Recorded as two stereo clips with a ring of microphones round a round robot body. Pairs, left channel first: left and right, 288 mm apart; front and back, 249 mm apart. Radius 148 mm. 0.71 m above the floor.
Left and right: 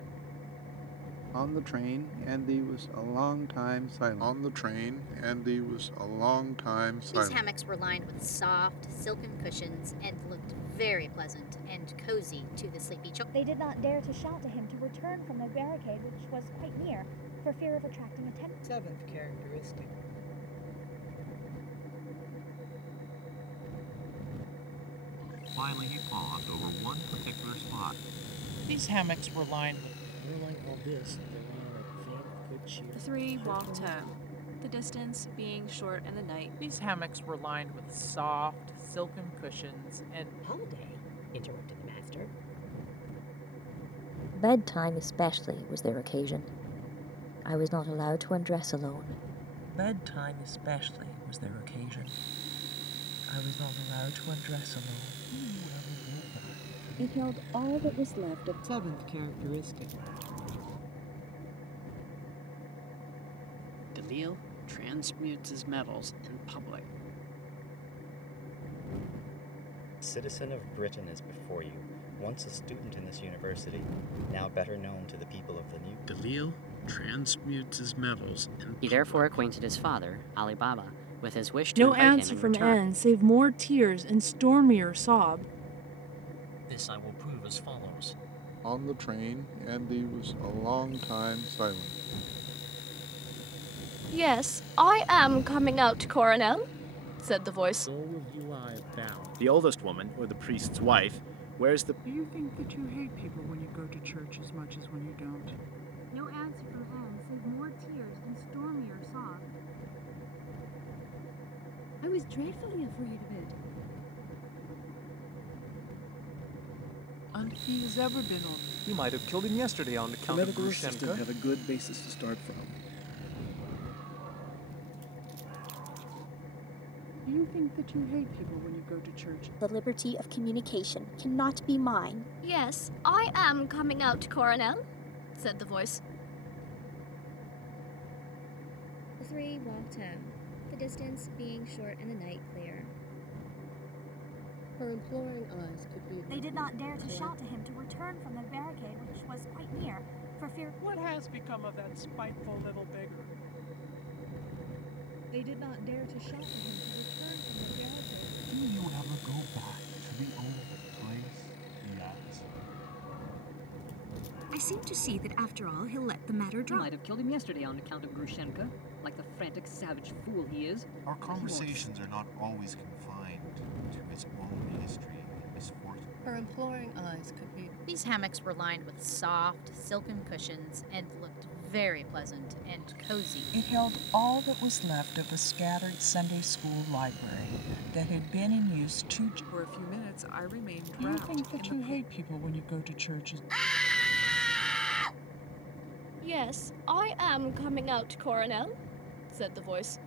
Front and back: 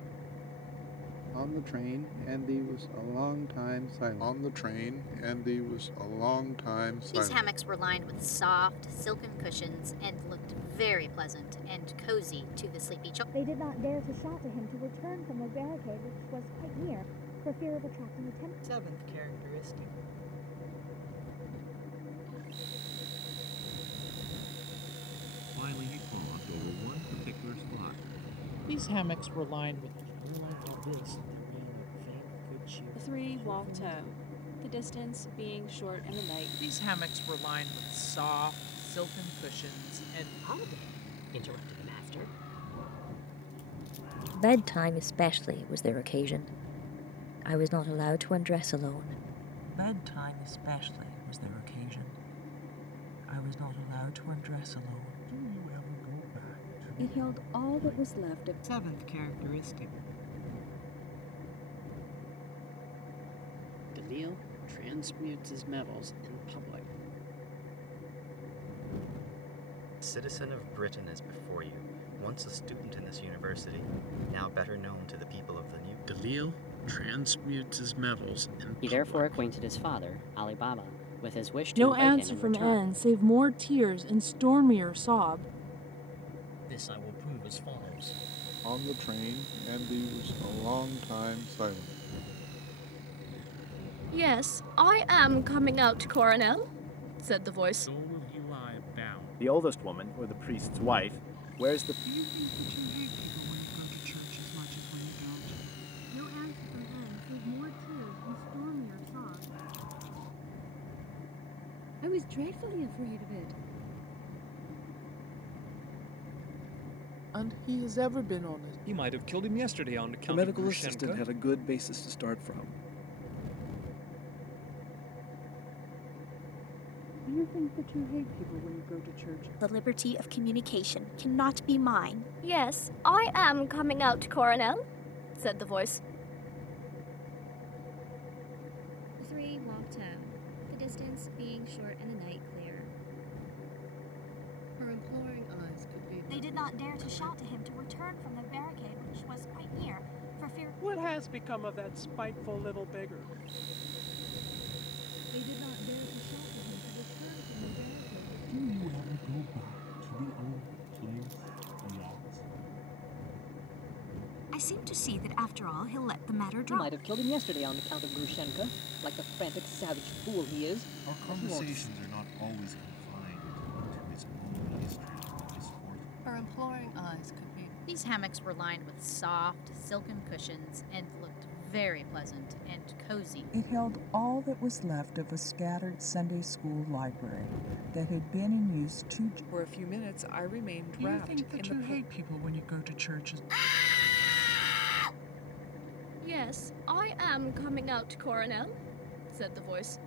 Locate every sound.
1.3 s a man speaking: 125° right
4.2 s a man speaking: 55° right
7.1 s a woman speaking: 35° left
13.3 s a woman speaking: 100° right
18.6 s a man speaking: 150° left
25.6 s a man speaking: 120° right
28.7 s a woman speaking: 75° right
30.1 s a man speaking: 135° right
33.0 s a woman speaking: 65° right
36.6 s a woman speaking: 10° right
40.4 s a woman speaking: 25° left
44.4 s a woman speaking: 20° left
49.7 s a woman speaking: 140° right
55.3 s a man speaking: 145° left
57.0 s a woman speaking: 25° right
58.6 s a man speaking: 15° right
64.0 s a man speaking: 120° right
70.0 s a man speaking: 155° left
76.1 s a man speaking: 140° left
78.8 s a man speaking: 60° right
81.8 s a woman speaking: 130° right
86.7 s a man speaking: 60° right
88.6 s a man speaking: 140° right
94.1 s a woman speaking: straight behind
97.8 s a man speaking: 15° right
99.4 s a man speaking: 80° right
102.0 s a woman speaking: 175° right
106.1 s a woman speaking: 125° right
112.0 s a woman speaking: 135° left
117.3 s a woman speaking: 105° left
118.9 s a man speaking: 165° right
120.3 s a man speaking: 45° left
127.3 s a woman speaking: 80° right
129.6 s a woman speaking: 15° left
132.4 s a woman speaking: 80° left
139.2 s a woman speaking: 150° left
144.8 s a woman speaking: 165° left
146.3 s a woman speaking: 5° right
150.8 s a woman speaking: 90° left
155.3 s a woman speaking: 130° right
158.5 s a man speaking: 110° right
164.5 s a woman speaking: 30° right
166.7 s a man speaking: 65° left
171.1 s a man speaking: 60° right
176.2 s a woman speaking: 25° right
177.9 s a woman speaking: 40° right
183.5 s a woman speaking: 100° right
189.5 s a woman speaking: 55° left
191.0 s a woman speaking: 160° left
193.5 s a scream: straight ahead
196.2 s a woman speaking: 150° right